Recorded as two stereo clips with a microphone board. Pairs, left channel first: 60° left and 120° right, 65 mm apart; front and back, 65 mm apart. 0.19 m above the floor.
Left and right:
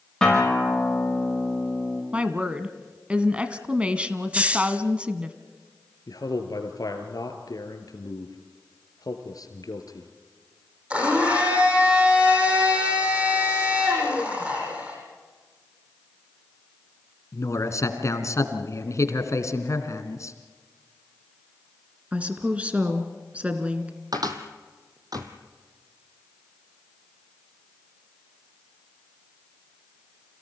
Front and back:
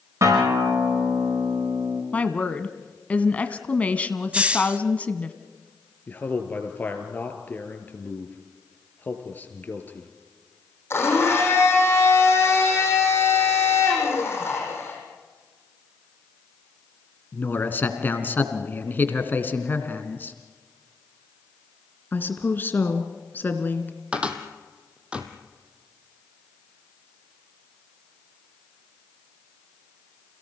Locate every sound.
0.2 s a guitar: 140° left, 6.5 m
2.1 s a woman speaking: 55° right, 1.4 m
4.3 s a hiss: 150° right, 1.0 m
6.1 s a man speaking: 60° left, 3.5 m
10.9 s a blender: 50° right, 7 m
17.3 s a man speaking: 50° left, 2.5 m
22.1 s a woman speaking: 55° right, 2 m
24.1 s a cupboard door: 105° right, 2 m